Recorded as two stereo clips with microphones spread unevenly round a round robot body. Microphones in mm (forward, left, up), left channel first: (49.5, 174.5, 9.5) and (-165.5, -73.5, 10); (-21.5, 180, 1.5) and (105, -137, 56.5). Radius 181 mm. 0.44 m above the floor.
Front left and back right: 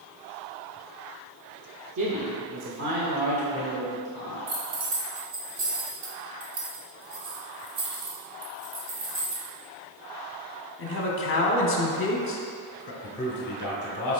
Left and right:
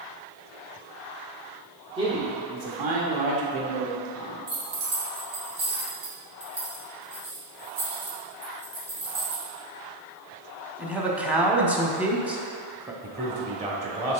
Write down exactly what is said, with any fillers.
Giddy means a high and large window of time. And have a cow and some pigs? It proved to be Doctor Gloucester.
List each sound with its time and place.
2.0 s a man speaking: 150° right, 0.9 m; by 4.4 s 50° right, 2.5 m
4.5 s keys jangling: 135° right, 1.9 m
10.8 s a man speaking: 30° left, 0.9 m
13.0 s a man speaking: straight ahead, 1.1 m